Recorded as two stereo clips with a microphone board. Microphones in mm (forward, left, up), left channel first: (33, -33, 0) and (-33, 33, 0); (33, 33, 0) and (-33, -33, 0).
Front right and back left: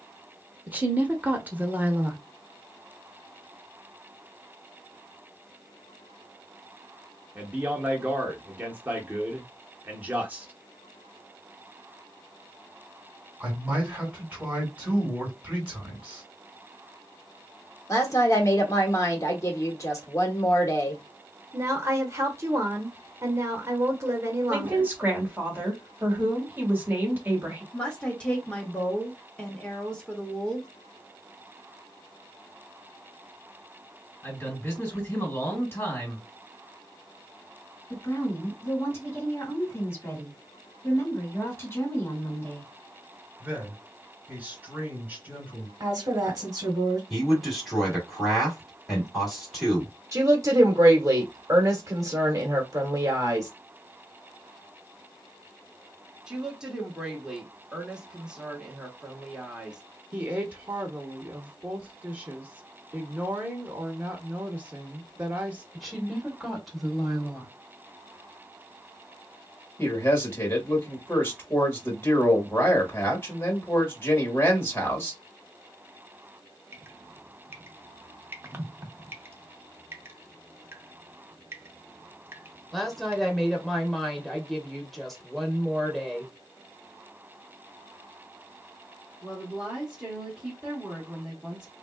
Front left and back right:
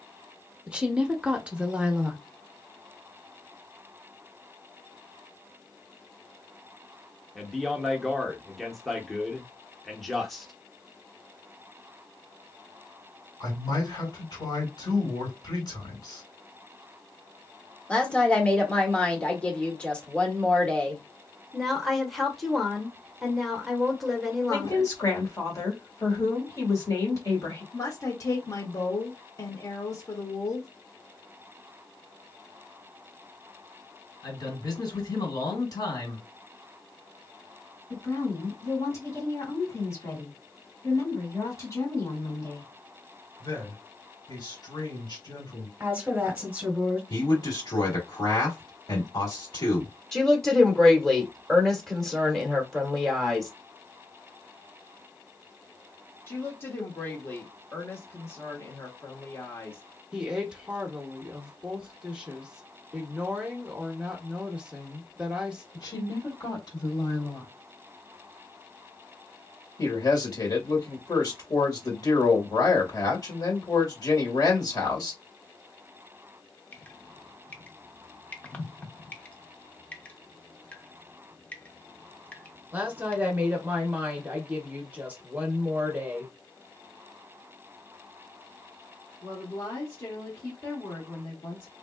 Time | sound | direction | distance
0.7 | a woman speaking | 165° left | 0.7 m
7.3 | a man speaking | 130° left | 0.7 m
13.4 | a man speaking | 60° left | 2 m
17.9 | a woman speaking | 25° right | 1.2 m
21.5 | a woman speaking | 130° left | 1.2 m
24.5 | a woman speaking | 75° left | 1.7 m
27.7 | a woman speaking | 30° left | 1.0 m
34.2 | a man speaking | 20° left | 2 m
37.9 | a woman speaking | 5° left | 1.9 m
43.4 | a man speaking | 70° left | 2 m
45.8 | a woman speaking | 160° left | 1.3 m
47.1 | a man speaking | 45° left | 1.9 m
50.1 | a woman speaking | 125° left | 1.1 m
56.3 | a woman speaking | 65° left | 1.0 m
60.1 | a woman speaking | 160° left | 0.7 m
65.7 | a woman speaking | 45° left | 1.9 m
69.8 | a man speaking | 10° left | 1.6 m
76.7 | dripping | 100° left | 0.6 m
82.7 | a woman speaking | 130° right | 0.7 m
89.2 | a woman speaking | 65° left | 1.3 m